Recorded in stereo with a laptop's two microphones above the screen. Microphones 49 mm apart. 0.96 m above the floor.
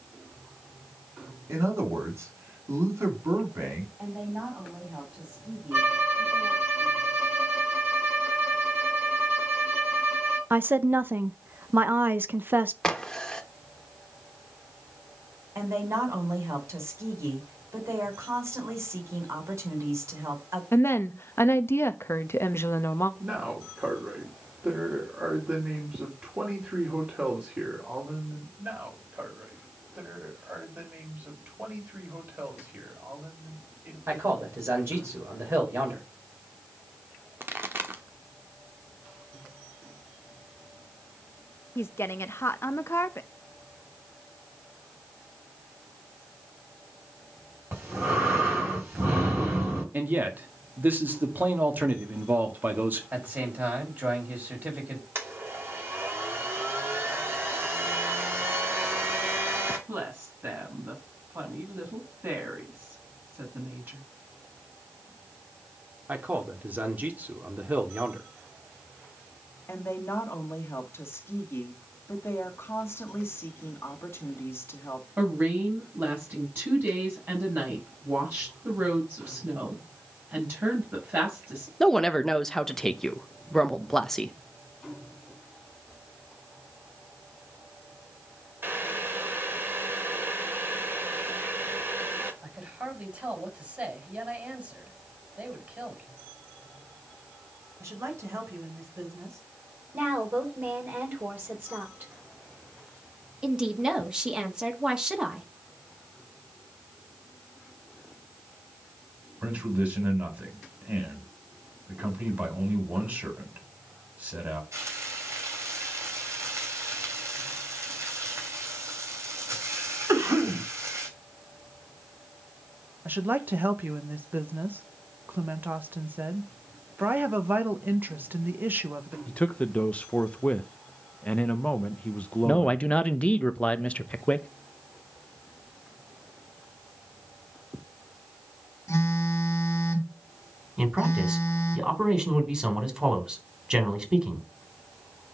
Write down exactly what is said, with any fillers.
In other words, Luther Burbank... And they not only help to speed you... I said nothing. My eyes confessed... And they not only help Tuskegee, but they are constantly seeking opportunities to help... And then, an idea occurred to M. Gillenormand. Now, Cartwright, there are the names of twenty-three hotels here, all in the... Now, Cartwright, there are the names of twenty-three hotels here, all in the... In... I called it to Zanjitsu on the hill yonder. He's getting it hot on the carpet. And yet, this is the plain alternative involved by those... At the same time, drawing his certificate... Bless them, the funny little fairies, said the Major. I called them to Zanjitsu on the hill yonder. And they not only help Tuskegee, but they are constantly seeking opportunities to help. A rain lasting two days and a night washed the roads of snow and turned the fastest... No one ever knows how to take you, grumbled Blassie. I could hardly tell what to say, yet I answered. They would kill me. I should like to help you in this business. Now both man and horse had stopped. Indeed, no, she answered. Why should I? French religion and nothing, and, accompanied by only one servant, set out. I should like to help you in this business, Clement Austin said, for I have a vital interest in the issue of the... He took the dose forthwith, and in a moment he was glowing. No, I do not indeed, replied Mister Pickwick. In practice, the operation would be somewhat as follows, generally speaking.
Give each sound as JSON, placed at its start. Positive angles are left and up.
{"t": 1.5, "sound": "a man speaking", "side_deg": -75, "distance_m": 3.0}
{"t": 4.0, "sound": "a woman speaking", "side_deg": -25, "distance_m": 4.0}
{"t": 5.7, "sound": "a violin", "side_deg": -65, "distance_m": 6.0}
{"t": 10.5, "sound": "a woman speaking", "side_deg": -45, "distance_m": 0.6}
{"t": 12.8, "sound": "a crack", "side_deg": 15, "distance_m": 1.5}
{"t": 15.6, "sound": "a woman speaking", "side_deg": -85, "distance_m": 3.0}
{"t": 20.7, "sound": "a woman speaking", "side_deg": 60, "distance_m": 0.8}
{"t": 23.2, "sound": "a man speaking", "side_deg": -30, "distance_m": 3.0}
{"t": 28.6, "sound": "a man speaking", "side_deg": -40, "distance_m": 6.5}
{"t": 34.1, "sound": "a man speaking", "side_deg": -60, "distance_m": 4.5}
{"t": 37.4, "sound": "a pop", "side_deg": -50, "distance_m": 1.1}
{"t": 41.8, "sound": "a woman speaking", "side_deg": 60, "distance_m": 0.7}
{"t": 47.7, "sound": "breathing", "side_deg": -60, "distance_m": 5.5}
{"t": 49.9, "sound": "a man speaking", "side_deg": -40, "distance_m": 2.0}
{"t": 53.1, "sound": "a man speaking", "side_deg": -45, "distance_m": 5.0}
{"t": 55.1, "sound": "a blender", "side_deg": -55, "distance_m": 2.5}
{"t": 59.9, "sound": "a woman speaking", "side_deg": -55, "distance_m": 6.0}
{"t": 66.1, "sound": "a man speaking", "side_deg": -35, "distance_m": 2.0}
{"t": 69.7, "sound": "a woman speaking", "side_deg": 60, "distance_m": 2.5}
{"t": 75.2, "sound": "a woman speaking", "side_deg": -50, "distance_m": 4.5}
{"t": 81.8, "sound": "a woman speaking", "side_deg": 5, "distance_m": 0.7}
{"t": 88.6, "sound": "boiling", "side_deg": -50, "distance_m": 1.2}
{"t": 92.4, "sound": "a man speaking", "side_deg": -30, "distance_m": 4.5}
{"t": 97.8, "sound": "a woman speaking", "side_deg": -70, "distance_m": 4.5}
{"t": 99.9, "sound": "a woman speaking", "side_deg": -45, "distance_m": 3.5}
{"t": 103.4, "sound": "a woman speaking", "side_deg": -15, "distance_m": 2.0}
{"t": 109.4, "sound": "a man speaking", "side_deg": -40, "distance_m": 5.5}
{"t": 114.7, "sound": "frying", "side_deg": -80, "distance_m": 3.0}
{"t": 120.1, "sound": "a cough", "side_deg": -80, "distance_m": 3.0}
{"t": 123.0, "sound": "a woman speaking", "side_deg": -45, "distance_m": 0.9}
{"t": 129.3, "sound": "a man speaking", "side_deg": 30, "distance_m": 0.6}
{"t": 132.4, "sound": "a man speaking", "side_deg": 25, "distance_m": 0.8}
{"t": 138.9, "sound": "a phone buzzing", "side_deg": 85, "distance_m": 2.0}
{"t": 140.8, "sound": "a man speaking", "side_deg": -20, "distance_m": 3.5}